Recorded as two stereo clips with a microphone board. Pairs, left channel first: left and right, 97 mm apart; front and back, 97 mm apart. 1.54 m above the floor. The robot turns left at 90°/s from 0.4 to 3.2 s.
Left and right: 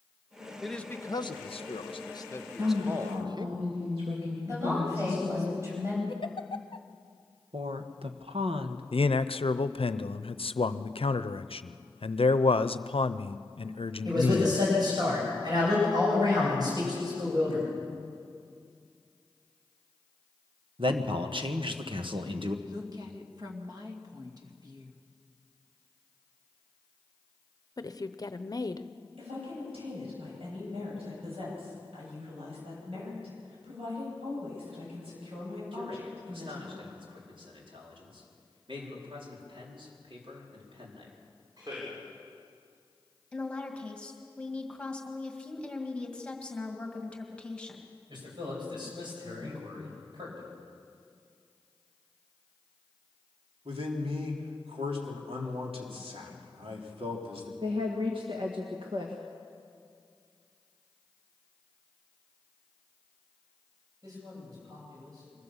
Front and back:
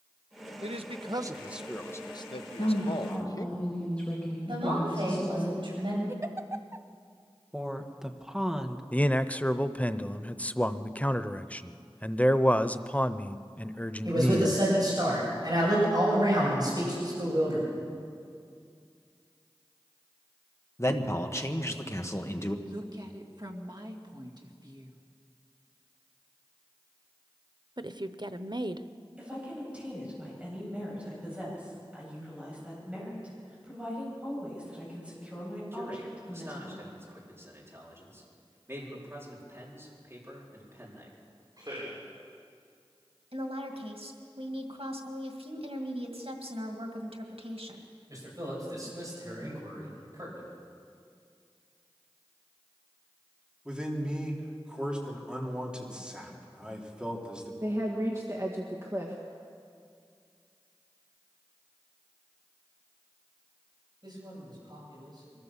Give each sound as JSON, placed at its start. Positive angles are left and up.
{"t": 0.6, "sound": "a man speaking", "azimuth_deg": -175, "distance_m": 0.9}
{"t": 2.6, "sound": "a woman speaking", "azimuth_deg": -20, "distance_m": 2.5}
{"t": 4.5, "sound": "a woman speaking", "azimuth_deg": -150, "distance_m": 9.0}
{"t": 6.1, "sound": "a giggle", "azimuth_deg": 120, "distance_m": 0.9}
{"t": 7.5, "sound": "a woman speaking", "azimuth_deg": -95, "distance_m": 1.2}
{"t": 8.9, "sound": "a man speaking", "azimuth_deg": 75, "distance_m": 0.7}
{"t": 14.1, "sound": "a man speaking", "azimuth_deg": -135, "distance_m": 6.5}
{"t": 20.8, "sound": "a man speaking", "azimuth_deg": -60, "distance_m": 1.4}
{"t": 22.6, "sound": "a woman speaking", "azimuth_deg": -135, "distance_m": 2.0}
{"t": 27.8, "sound": "a woman speaking", "azimuth_deg": 140, "distance_m": 0.8}
{"t": 29.2, "sound": "a woman speaking", "azimuth_deg": -100, "distance_m": 9.5}
{"t": 35.7, "sound": "a man speaking", "azimuth_deg": -115, "distance_m": 4.5}
{"t": 41.6, "sound": "a man speaking", "azimuth_deg": -135, "distance_m": 4.5}
{"t": 43.3, "sound": "a woman speaking", "azimuth_deg": 170, "distance_m": 2.0}
{"t": 48.1, "sound": "a man speaking", "azimuth_deg": -125, "distance_m": 7.0}
{"t": 53.6, "sound": "a man speaking", "azimuth_deg": -100, "distance_m": 3.5}
{"t": 57.6, "sound": "a woman speaking", "azimuth_deg": -120, "distance_m": 1.7}
{"t": 64.0, "sound": "a man speaking", "azimuth_deg": -140, "distance_m": 8.5}